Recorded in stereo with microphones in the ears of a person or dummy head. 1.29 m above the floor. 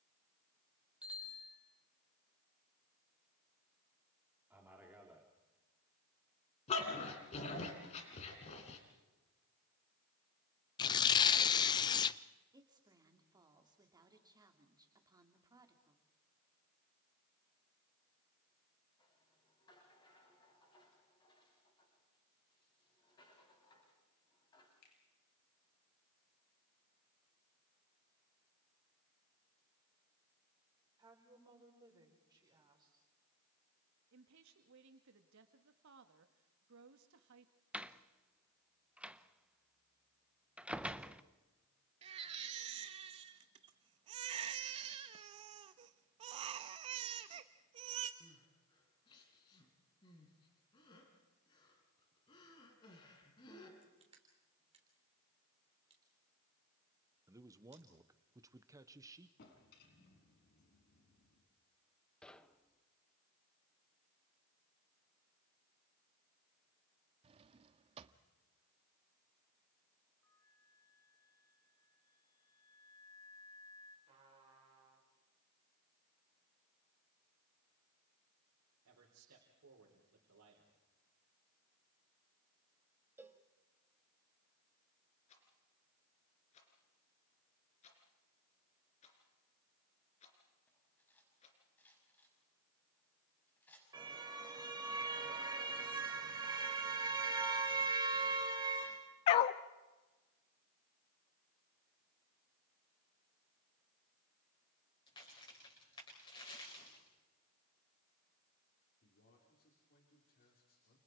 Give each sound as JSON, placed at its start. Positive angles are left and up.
{"t": 1.0, "sound": "a bicycle bell", "side_deg": -5, "distance_m": 3.5}
{"t": 4.5, "sound": "a man speaking", "side_deg": -5, "distance_m": 3.0}
{"t": 6.7, "sound": "a dog barking", "side_deg": 40, "distance_m": 4.0}
{"t": 10.8, "sound": "tearing paper", "side_deg": 20, "distance_m": 0.5}
{"t": 12.5, "sound": "a woman speaking", "side_deg": -20, "distance_m": 2.5}
{"t": 19.0, "sound": "a rattle", "side_deg": 25, "distance_m": 8.0}
{"t": 24.8, "sound": "a finger snap", "side_deg": 55, "distance_m": 9.5}
{"t": 31.0, "sound": "a woman speaking", "side_deg": -20, "distance_m": 5.5}
{"t": 34.1, "sound": "a woman speaking", "side_deg": -65, "distance_m": 1.8}
{"t": 37.7, "sound": "a door slam", "side_deg": -5, "distance_m": 0.7}
{"t": 42.0, "sound": "a baby crying", "side_deg": -25, "distance_m": 0.8}
{"t": 48.2, "sound": "crying", "side_deg": 30, "distance_m": 5.5}
{"t": 53.8, "sound": "crushing", "side_deg": -30, "distance_m": 3.5}
{"t": 57.3, "sound": "a man speaking", "side_deg": -15, "distance_m": 1.0}
{"t": 59.4, "sound": "a drawer", "side_deg": 65, "distance_m": 6.5}
{"t": 62.2, "sound": "knocking", "side_deg": 10, "distance_m": 1.1}
{"t": 67.2, "sound": "a drawer", "side_deg": -30, "distance_m": 1.0}
{"t": 70.2, "sound": "a flute", "side_deg": 15, "distance_m": 1.4}
{"t": 74.1, "sound": "a trumpet", "side_deg": -30, "distance_m": 4.5}
{"t": 78.8, "sound": "a man speaking", "side_deg": -85, "distance_m": 4.0}
{"t": 83.2, "sound": "a cowbell", "side_deg": -10, "distance_m": 1.6}
{"t": 85.3, "sound": "a rattle", "side_deg": 45, "distance_m": 4.5}
{"t": 90.7, "sound": "cutlery clinking", "side_deg": 15, "distance_m": 6.5}
{"t": 93.9, "sound": "a car horn", "side_deg": -20, "distance_m": 3.0}
{"t": 99.3, "sound": "a dog barking", "side_deg": 30, "distance_m": 0.7}
{"t": 105.1, "sound": "a crack", "side_deg": 25, "distance_m": 7.5}
{"t": 109.0, "sound": "a man speaking", "side_deg": 45, "distance_m": 4.0}